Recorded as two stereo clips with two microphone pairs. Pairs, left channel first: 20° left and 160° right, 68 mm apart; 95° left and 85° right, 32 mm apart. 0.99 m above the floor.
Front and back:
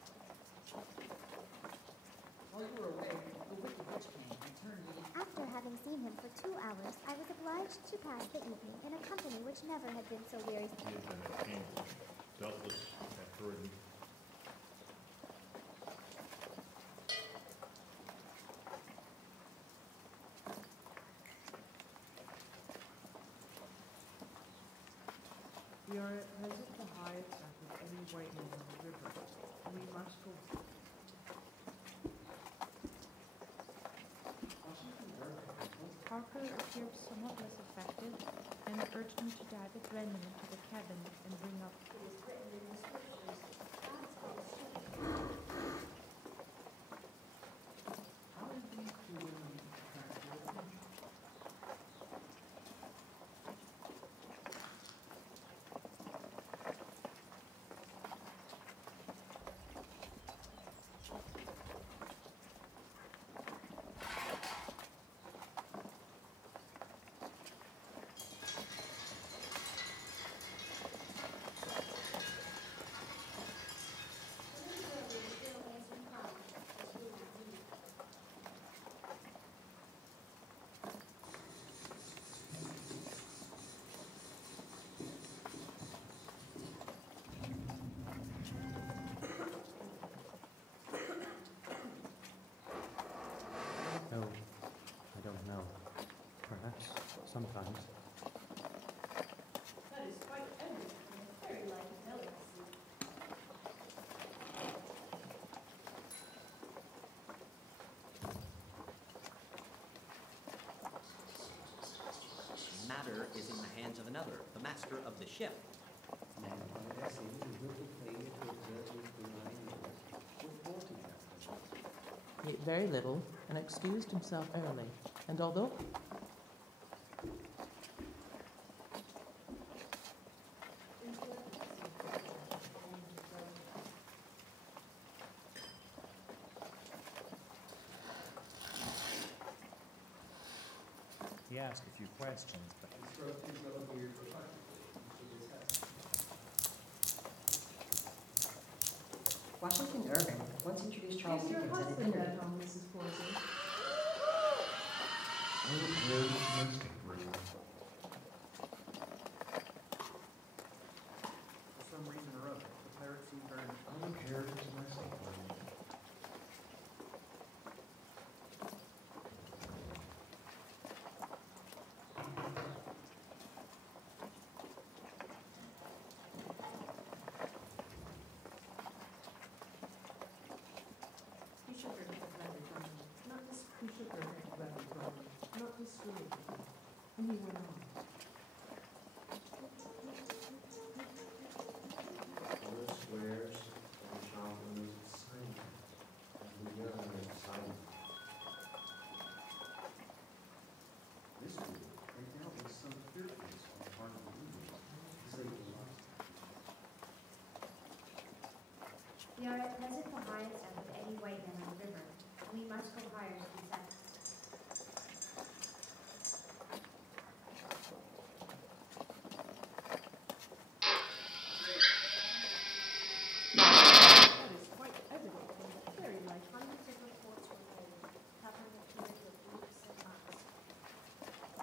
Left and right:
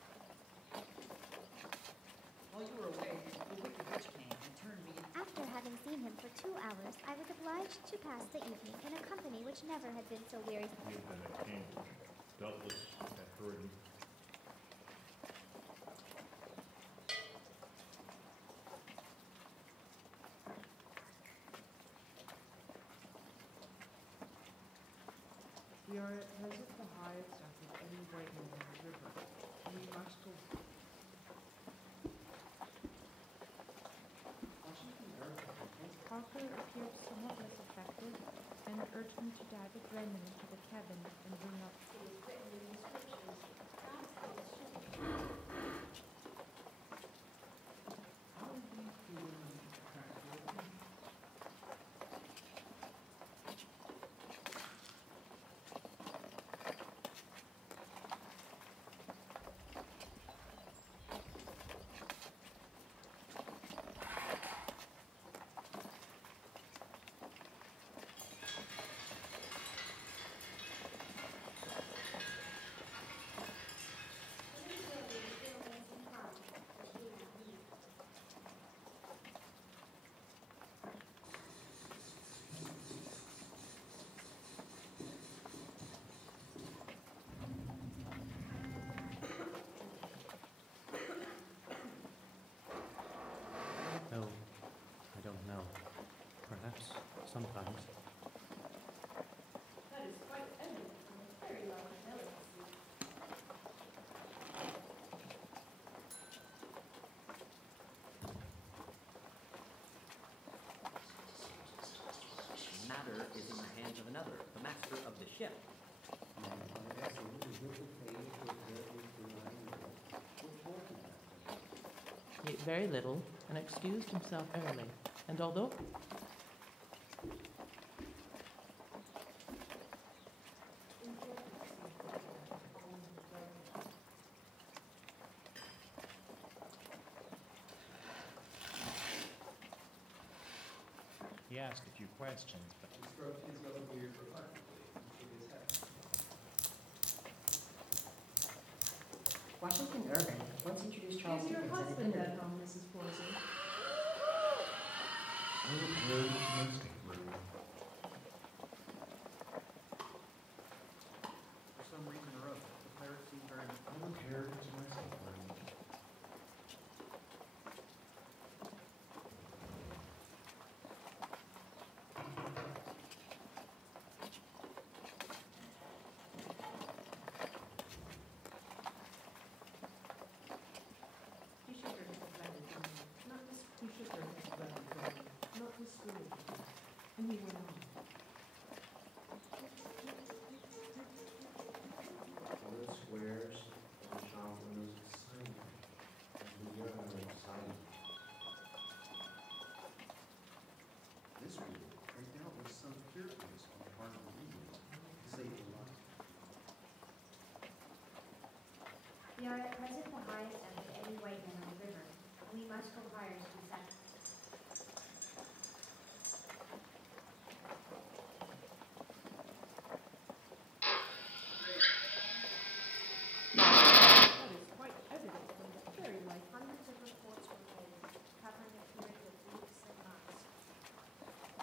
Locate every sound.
2.5 s a man speaking: straight ahead, 1.4 m
5.1 s a woman speaking: 15° right, 0.5 m
10.8 s a man speaking: 85° right, 0.9 m
12.7 s cutlery clinking: 175° right, 1.7 m
17.1 s a bell: 155° right, 1.9 m
21.2 s a finger snap: 135° left, 3 m
25.9 s a woman speaking: 65° left, 0.9 m
30.5 s a whoosh: 135° right, 0.6 m
34.6 s a man speaking: 5° right, 2.5 m
36.0 s a woman speaking: 90° left, 0.7 m
41.9 s a woman speaking: 155° left, 2 m
44.9 s breathing: 60° left, 0.8 m
48.3 s a man speaking: 65° right, 1.7 m
54.5 s crumpling: 20° left, 1.7 m
59.4 s a bird: 100° right, 0.6 m
64.0 s dishes clattering: 65° right, 1.0 m
68.2 s a chime: 55° left, 2 m
74.5 s a woman speaking: 75° left, 5.5 m
81.2 s scissors: 35° left, 3 m
87.3 s a phone buzzing: 140° left, 5 m
89.2 s a cough: 145° left, 1.3 m
92.7 s a blender: 80° right, 0.6 m
94.1 s a man speaking: 20° left, 0.6 m
99.9 s a woman speaking: 100° left, 5 m
102.7 s crushing: 45° right, 0.6 m
106.1 s a buzzer: 5° left, 0.9 m
108.2 s a thud: 105° left, 4 m
111.0 s whispering: 30° left, 3 m
112.7 s a man speaking: 110° left, 1.0 m
116.3 s a man speaking: 115° left, 1.9 m
122.4 s a woman speaking: 50° left, 0.6 m
125.8 s a whoosh: 175° left, 2.5 m
131.0 s a woman speaking: 45° left, 3.5 m
135.6 s cutlery clinking: 145° left, 5 m
137.7 s tearing paper: 145° right, 1.3 m
141.5 s a man speaking: 55° left, 0.6 m
143.0 s a man speaking: 170° left, 3.5 m
145.7 s dripping: 60° right, 0.9 m
149.6 s a man speaking: 50° right, 1.9 m
151.3 s a woman speaking: 170° left, 1.2 m
153.0 s a splash: 80° right, 1.1 m
155.6 s a man speaking: 90° right, 1.7 m
160.0 s a pop: 40° right, 1.3 m
161.8 s a man speaking: 145° left, 1.6 m
163.9 s a man speaking: 90° left, 2.5 m
169.3 s a cupboard door: 10° left, 1.4 m
172.2 s knocking: 135° left, 3 m
175.5 s sawing: 175° right, 1.7 m
177.6 s a cupboard door: 170° left, 1.2 m
181.7 s a woman speaking: 145° left, 2.0 m
183.8 s a woman speaking: 70° left, 1.4 m
189.6 s a guitar: 150° left, 2.5 m
192.6 s a man speaking: 75° left, 3.5 m
197.9 s a ringtone: 145° left, 1.0 m
201.3 s a man speaking: 5° left, 2.5 m
204.8 s a man speaking: 125° left, 5 m
209.4 s a woman speaking: 135° left, 2 m
213.9 s cutlery clinking: 80° left, 1.0 m
220.8 s a drill: 115° left, 0.5 m
224.4 s a woman speaking: 110° right, 0.9 m
226.5 s a woman speaking: 10° right, 1.8 m